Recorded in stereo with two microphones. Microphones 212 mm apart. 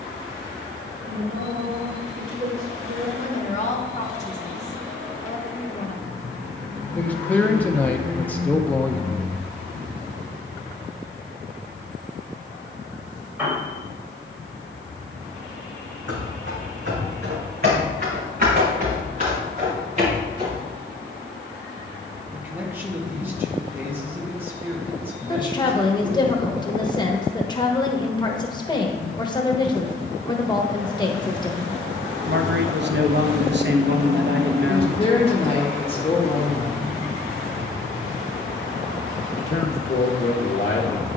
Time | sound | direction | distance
1.0 | a woman speaking | 70° right (ahead or behind) | 3 m
3.2 | a woman speaking | 35° left (ahead or behind) | 1.1 m
6.9 | a man speaking | 10° left (ahead or behind) | 0.5 m
13.4 | a piano | 10° right (ahead or behind) | 3.5 m
16.1 | running footsteps | 65° right (ahead or behind) | 2.5 m
22.3 | a man speaking | 10° right (ahead or behind) | 1.5 m
25.3 | a woman speaking | 20° left (ahead or behind) | 1.0 m
32.3 | a man speaking | 55° right (ahead or behind) | 0.9 m
34.7 | a man speaking | 25° left (ahead or behind) | 1.5 m
39.4 | a man speaking | 55° left (ahead or behind) | 1.0 m